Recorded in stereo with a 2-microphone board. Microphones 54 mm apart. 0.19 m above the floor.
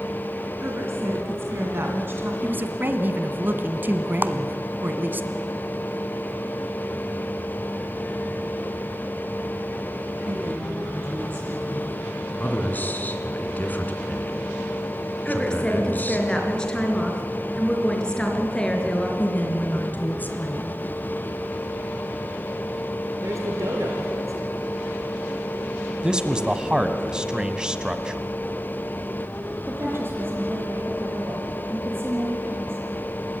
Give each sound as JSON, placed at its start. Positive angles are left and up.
{"t": 0.6, "sound": "a woman speaking", "side_deg": -50, "distance_m": 2.5}
{"t": 2.4, "sound": "a woman speaking", "side_deg": -40, "distance_m": 1.5}
{"t": 4.2, "sound": "a clap", "side_deg": -35, "distance_m": 1.1}
{"t": 10.2, "sound": "a woman speaking", "side_deg": -40, "distance_m": 7.5}
{"t": 12.4, "sound": "a man speaking", "side_deg": 30, "distance_m": 2.5}
{"t": 15.2, "sound": "a woman speaking", "side_deg": 15, "distance_m": 3.0}
{"t": 19.2, "sound": "a woman speaking", "side_deg": 30, "distance_m": 2.5}
{"t": 23.2, "sound": "a man speaking", "side_deg": -70, "distance_m": 3.5}
{"t": 26.0, "sound": "a man speaking", "side_deg": -15, "distance_m": 1.2}
{"t": 29.7, "sound": "a woman speaking", "side_deg": -40, "distance_m": 5.5}